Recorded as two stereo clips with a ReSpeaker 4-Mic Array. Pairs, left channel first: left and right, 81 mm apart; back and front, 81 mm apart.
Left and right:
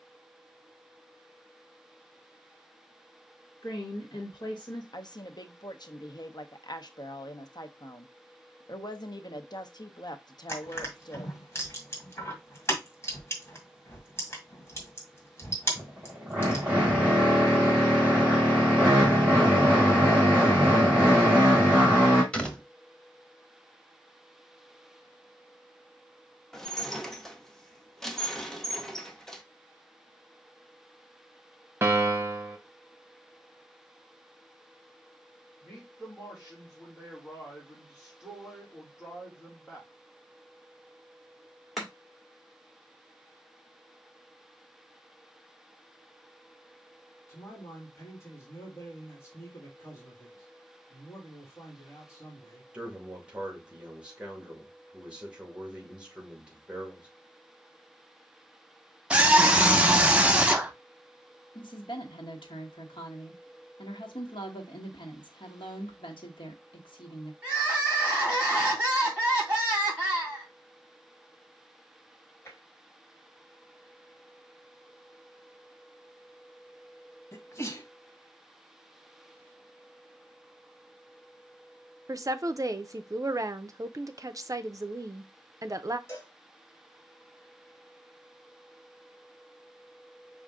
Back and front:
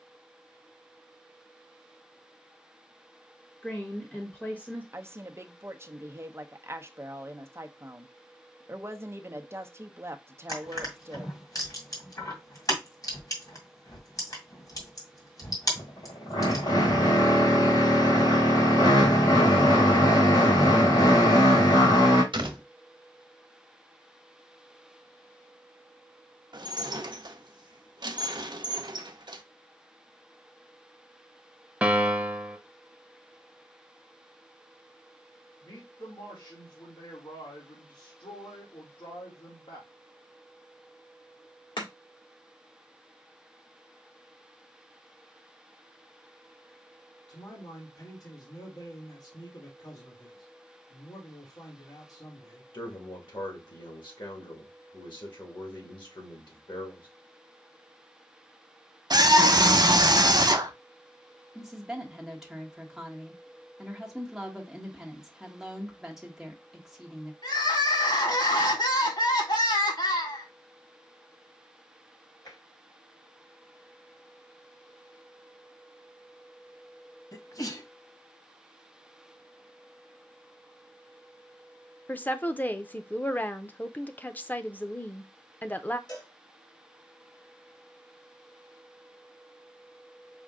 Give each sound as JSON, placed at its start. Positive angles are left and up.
{"t": 3.6, "sound": "a woman speaking", "azimuth_deg": 115, "distance_m": 1.4}
{"t": 4.9, "sound": "a woman speaking", "azimuth_deg": 55, "distance_m": 0.6}
{"t": 10.5, "sound": "crushing", "azimuth_deg": 145, "distance_m": 1.9}
{"t": 15.8, "sound": "a drill", "azimuth_deg": -165, "distance_m": 2.5}
{"t": 22.3, "sound": "a door slam", "azimuth_deg": 10, "distance_m": 1.0}
{"t": 26.5, "sound": "dishes clattering", "azimuth_deg": 5, "distance_m": 0.6}
{"t": 31.8, "sound": "a piano", "azimuth_deg": -60, "distance_m": 0.7}
{"t": 35.6, "sound": "a man speaking", "azimuth_deg": 180, "distance_m": 2.0}
{"t": 41.8, "sound": "chopping", "azimuth_deg": 180, "distance_m": 1.9}
{"t": 47.3, "sound": "a man speaking", "azimuth_deg": 145, "distance_m": 1.5}
{"t": 52.7, "sound": "a man speaking", "azimuth_deg": -165, "distance_m": 1.7}
{"t": 59.1, "sound": "a scream", "azimuth_deg": -15, "distance_m": 0.9}
{"t": 61.5, "sound": "a woman speaking", "azimuth_deg": 85, "distance_m": 1.3}
{"t": 67.4, "sound": "crying", "azimuth_deg": -165, "distance_m": 3.0}
{"t": 72.5, "sound": "tapping", "azimuth_deg": 150, "distance_m": 1.8}
{"t": 77.3, "sound": "a sneeze", "azimuth_deg": 140, "distance_m": 1.3}
{"t": 82.1, "sound": "a woman speaking", "azimuth_deg": -115, "distance_m": 0.5}
{"t": 86.1, "sound": "a cowbell", "azimuth_deg": 150, "distance_m": 1.7}